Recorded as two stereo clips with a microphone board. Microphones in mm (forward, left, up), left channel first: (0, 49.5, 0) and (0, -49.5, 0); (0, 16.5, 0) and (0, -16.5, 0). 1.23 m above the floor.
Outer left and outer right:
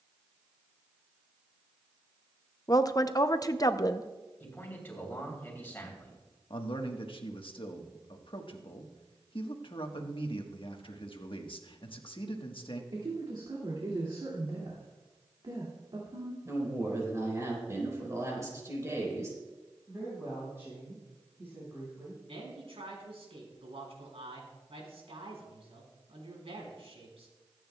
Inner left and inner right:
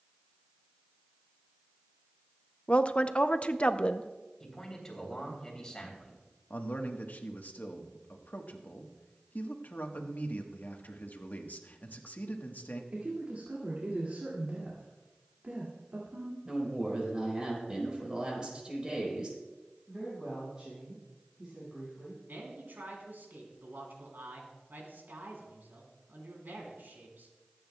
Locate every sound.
2.7 s a woman speaking: 40° left (ahead or behind), 0.6 m
4.4 s a man speaking: 20° left (ahead or behind), 3.5 m
6.5 s a man speaking: 60° left (ahead or behind), 1.3 m
12.9 s a woman speaking: 55° right (ahead or behind), 2.5 m
16.4 s a woman speaking: 30° right (ahead or behind), 4 m
19.9 s a woman speaking: 25° right (ahead or behind), 5.5 m
22.3 s a man speaking: 80° right, 3.5 m